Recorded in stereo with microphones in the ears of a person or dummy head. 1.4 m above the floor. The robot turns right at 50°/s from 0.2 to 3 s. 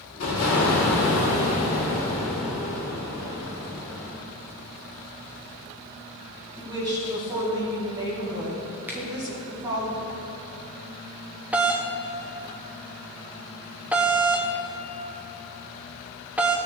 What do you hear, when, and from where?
0.2 s an explosion: 70° left, 4.5 m; by 4.1 s 150° right, 4.5 m
6.6 s a woman speaking: 20° right (ahead or behind), 3.5 m
8.9 s a finger snap: 10° right (ahead or behind), 1.7 m
11.5 s a doorbell: 5° right (ahead or behind), 0.9 m